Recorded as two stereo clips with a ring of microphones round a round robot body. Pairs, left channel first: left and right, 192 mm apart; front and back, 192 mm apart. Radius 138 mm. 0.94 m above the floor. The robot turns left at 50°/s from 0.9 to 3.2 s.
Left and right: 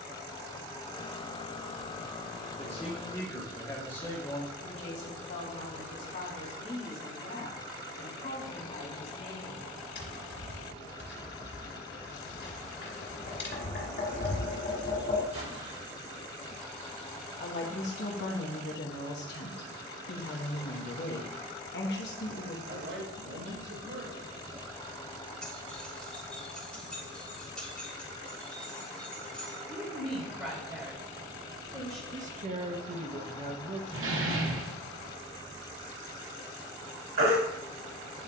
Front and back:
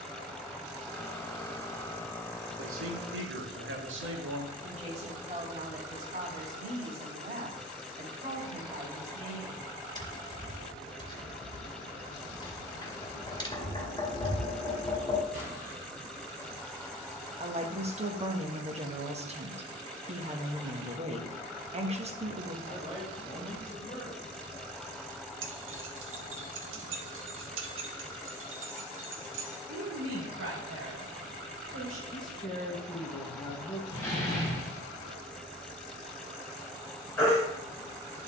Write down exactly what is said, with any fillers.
It seemed eager to have the same one. When Jason fell on one of his father's knees and wept and told him by his name. A light was still burning in the general's tent, behind the window away, anxiously awaiting the right moment to burn. What do you mean? Cried Harry. Push this chair to the window and look.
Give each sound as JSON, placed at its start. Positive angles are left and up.
{"t": 2.6, "sound": "a man speaking", "azimuth_deg": -165, "distance_m": 1.5}
{"t": 4.6, "sound": "a woman speaking", "azimuth_deg": 125, "distance_m": 2.5}
{"t": 9.9, "sound": "tapping", "azimuth_deg": 65, "distance_m": 2.5}
{"t": 15.3, "sound": "an explosion", "azimuth_deg": -115, "distance_m": 3.5}
{"t": 17.4, "sound": "a woman speaking", "azimuth_deg": 125, "distance_m": 1.3}
{"t": 22.6, "sound": "a man speaking", "azimuth_deg": -70, "distance_m": 4.0}
{"t": 25.4, "sound": "keys jangling", "azimuth_deg": 175, "distance_m": 1.2}
{"t": 29.7, "sound": "a woman speaking", "azimuth_deg": -170, "distance_m": 1.9}
{"t": 32.1, "sound": "a man speaking", "azimuth_deg": -65, "distance_m": 1.1}
{"t": 33.9, "sound": "a door slam", "azimuth_deg": -80, "distance_m": 1.3}
{"t": 37.2, "sound": "a baby crying", "azimuth_deg": -85, "distance_m": 2.5}